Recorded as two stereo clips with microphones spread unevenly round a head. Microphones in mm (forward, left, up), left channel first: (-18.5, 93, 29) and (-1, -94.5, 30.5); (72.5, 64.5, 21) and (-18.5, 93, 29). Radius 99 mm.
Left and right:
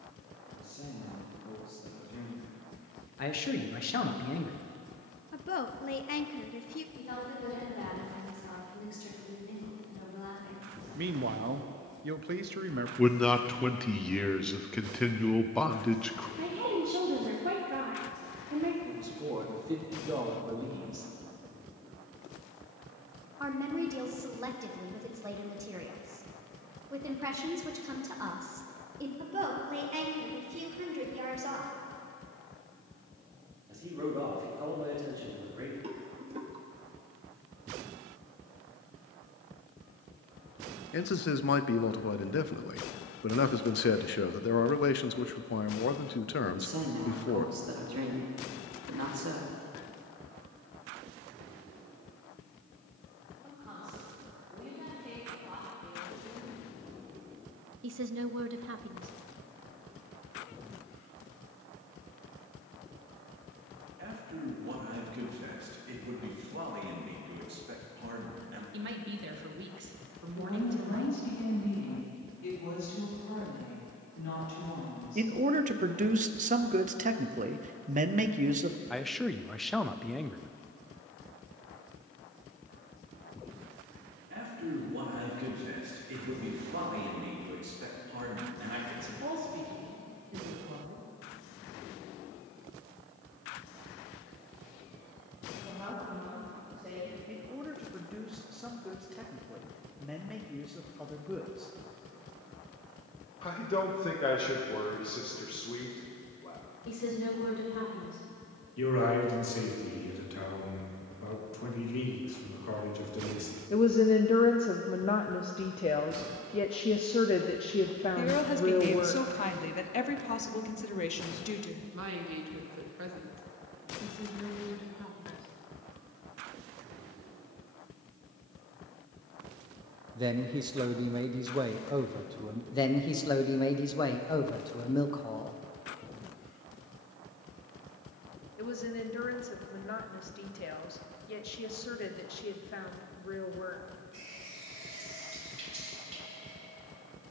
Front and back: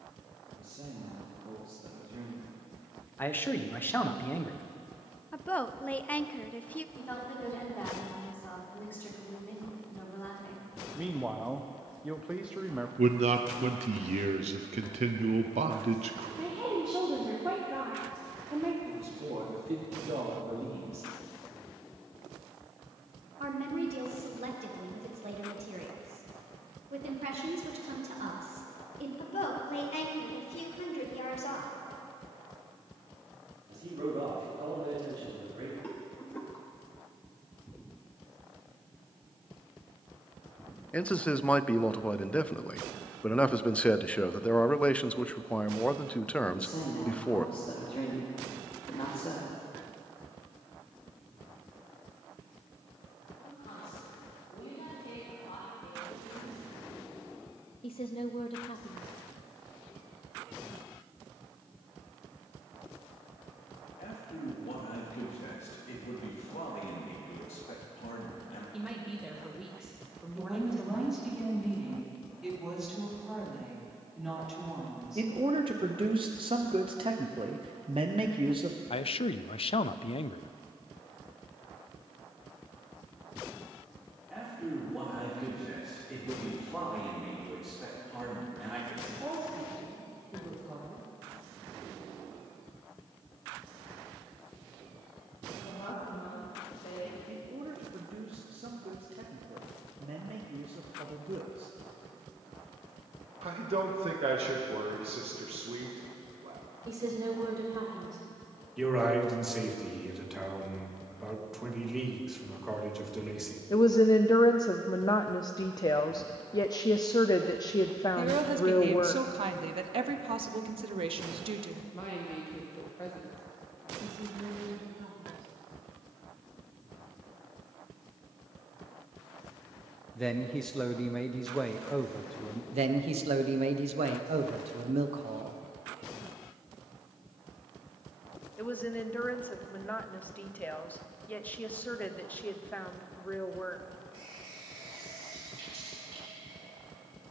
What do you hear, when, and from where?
0.5 s a man speaking: 135° left, 3 m
3.2 s a man speaking: 50° left, 1.3 m
5.3 s a woman speaking: 55° left, 0.7 m
7.0 s a woman speaking: 50° left, 6 m
10.9 s a man speaking: 115° right, 0.7 m
13.0 s a man speaking: straight behind, 0.7 m
16.4 s a woman speaking: 125° right, 1.5 m
18.9 s a man speaking: 155° right, 2.5 m
23.4 s a woman speaking: 160° right, 1.8 m
29.2 s a woman speaking: 30° right, 2 m
33.7 s a man speaking: 155° right, 4 m
35.8 s a rattle: 85° right, 1.2 m
40.9 s a man speaking: 60° left, 0.7 m
46.5 s a man speaking: 80° right, 2.5 m
53.4 s a woman speaking: straight ahead, 5 m
57.8 s a woman speaking: 70° right, 0.6 m
64.0 s a man speaking: 50° right, 2.5 m
68.7 s a woman speaking: 110° right, 1.8 m
70.3 s a woman speaking: 75° left, 4.5 m
75.2 s a man speaking: 135° right, 0.7 m
78.9 s a man speaking: 5° left, 0.5 m
84.3 s a man speaking: 110° right, 4.5 m
88.9 s a woman speaking: 130° right, 6 m
95.7 s a woman speaking: straight ahead, 4.5 m
97.3 s a man speaking: 170° right, 1.1 m
103.4 s a man speaking: 160° left, 1.6 m
106.8 s a woman speaking: 115° left, 6.5 m
108.8 s a man speaking: 75° left, 3 m
113.7 s a woman speaking: 30° left, 0.7 m
118.2 s a woman speaking: 150° left, 1.1 m
121.9 s a woman speaking: 90° right, 1.9 m
124.0 s a woman speaking: straight behind, 2.5 m
130.2 s a man speaking: 105° right, 0.6 m
132.7 s a man speaking: 165° left, 1.1 m
138.6 s a woman speaking: 55° left, 1.1 m
144.1 s a running tap: 140° right, 6.5 m